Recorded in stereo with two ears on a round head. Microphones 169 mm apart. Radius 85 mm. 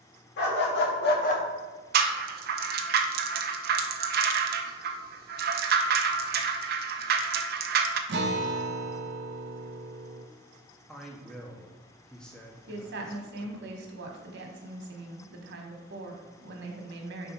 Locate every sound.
0.4 s a dog barking: 65° left (ahead or behind), 1.6 m; by 1.4 s 30° left (ahead or behind), 0.8 m
1.9 s a rattle: 50° right (ahead or behind), 0.6 m
8.1 s a guitar: 60° right (ahead or behind), 0.7 m
10.9 s a man speaking: 5° left (ahead or behind), 0.8 m
12.7 s a woman speaking: 65° right (ahead or behind), 1.3 m